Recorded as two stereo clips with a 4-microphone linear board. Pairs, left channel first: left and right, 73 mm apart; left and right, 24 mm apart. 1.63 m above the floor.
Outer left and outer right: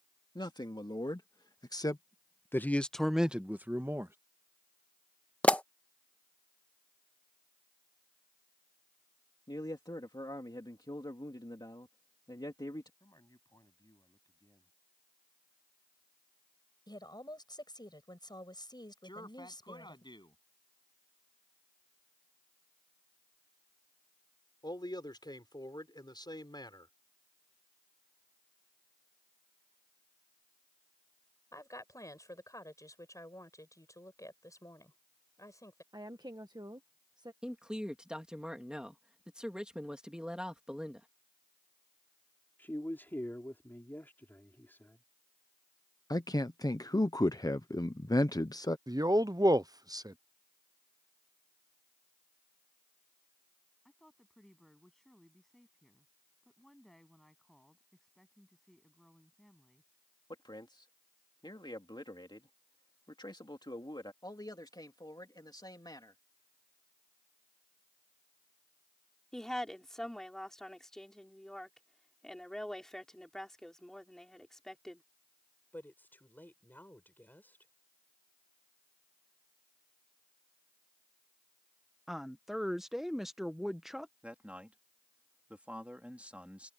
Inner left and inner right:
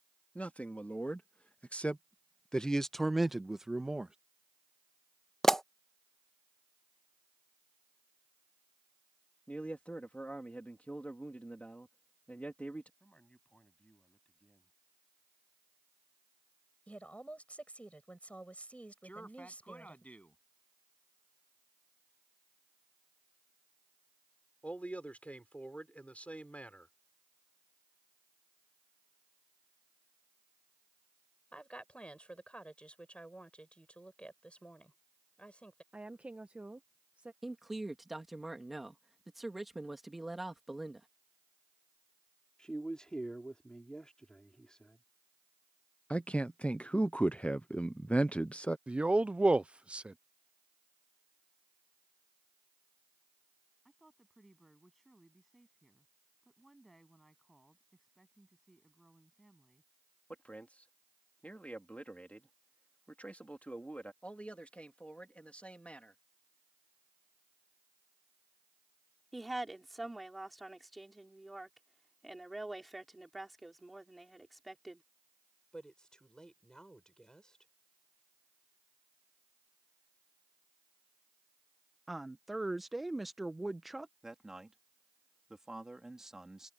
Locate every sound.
0.3 s a man speaking: 80° left; by 4.2 s 35° right (ahead or behind)
5.4 s a pop: 20° left (ahead or behind)
9.5 s a man speaking: 75° left (ahead or behind)
13.0 s a man speaking: 55° left (ahead or behind)
16.9 s a woman speaking: 70° left (ahead or behind)
19.0 s a man speaking: 90° left
24.6 s a man speaking: 75° left (ahead or behind)
31.5 s a woman speaking: 50° left (ahead or behind)
35.9 s a woman speaking: 70° right (ahead or behind)
37.4 s a man speaking: 10° right (ahead or behind)
42.6 s a man speaking: 30° left (ahead or behind)
46.1 s a man speaking: 60° left (ahead or behind)
48.9 s a man speaking: 55° right (ahead or behind)
53.9 s a woman speaking: 5° left (ahead or behind)
60.3 s a man speaking: 85° left
64.2 s a man speaking: 65° left (ahead or behind)
69.3 s a woman speaking: 5° left (ahead or behind)
75.7 s a woman speaking: 25° left (ahead or behind)
82.1 s a woman speaking: 5° right (ahead or behind)
84.2 s a man speaking: 20° right (ahead or behind)